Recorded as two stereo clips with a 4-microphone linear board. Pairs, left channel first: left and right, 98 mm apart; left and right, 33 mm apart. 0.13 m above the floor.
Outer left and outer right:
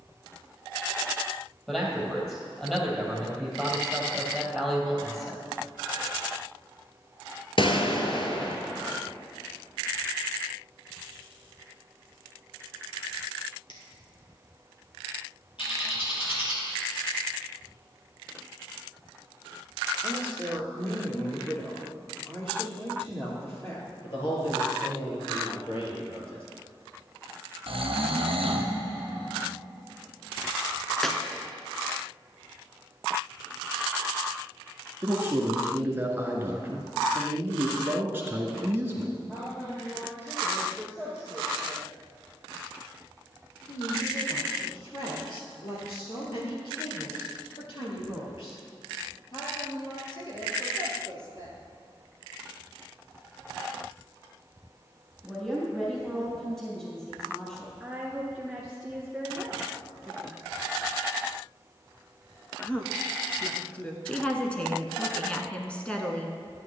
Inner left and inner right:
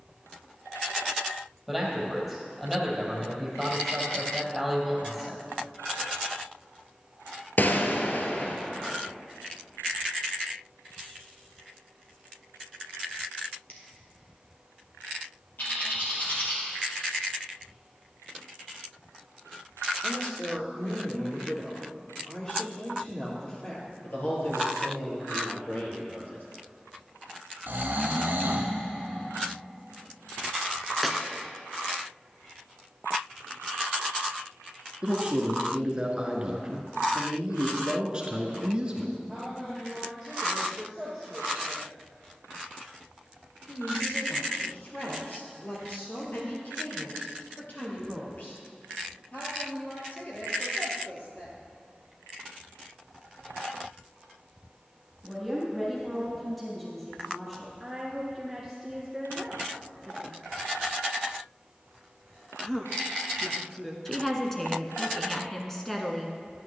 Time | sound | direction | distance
1.7 | a man speaking | 5° left (ahead or behind) | 3 m
7.6 | a gunshot | 60° left (ahead or behind) | 0.9 m
13.7 | a finger snap | 55° left (ahead or behind) | 2.5 m
15.6 | a bird | 65° left (ahead or behind) | 3.5 m
20.0 | a woman speaking | 25° left (ahead or behind) | 3 m
24.0 | a man speaking | 60° left (ahead or behind) | 3.5 m
27.7 | snoring | 70° right (ahead or behind) | 1.5 m
31.0 | a clap | 5° left (ahead or behind) | 1.0 m
35.0 | a man speaking | 25° right (ahead or behind) | 1.7 m
39.3 | a woman speaking | 25° left (ahead or behind) | 2.5 m
43.7 | a woman speaking | 60° left (ahead or behind) | 3 m
49.3 | a woman speaking | 50° left (ahead or behind) | 2.5 m
55.2 | a woman speaking | 5° left (ahead or behind) | 3.5 m
57.8 | a woman speaking | 5° right (ahead or behind) | 1.4 m
62.6 | a woman speaking | 15° left (ahead or behind) | 1.1 m
64.0 | a woman speaking | 10° left (ahead or behind) | 1.1 m